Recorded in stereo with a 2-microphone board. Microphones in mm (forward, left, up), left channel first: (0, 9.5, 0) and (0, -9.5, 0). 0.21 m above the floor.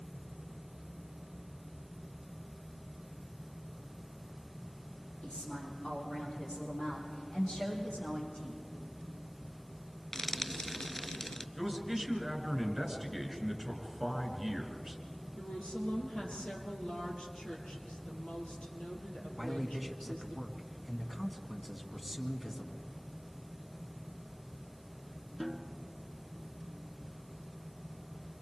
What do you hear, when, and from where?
5.2 s a woman speaking: 70° left (ahead or behind), 5 m
10.1 s frying: 20° left (ahead or behind), 0.6 m
11.6 s a man speaking: 20° right (ahead or behind), 3 m
15.4 s a woman speaking: 80° left, 4.5 m
19.4 s a man speaking: 10° right (ahead or behind), 1.7 m
25.4 s a snare drum: 15° left (ahead or behind), 1.3 m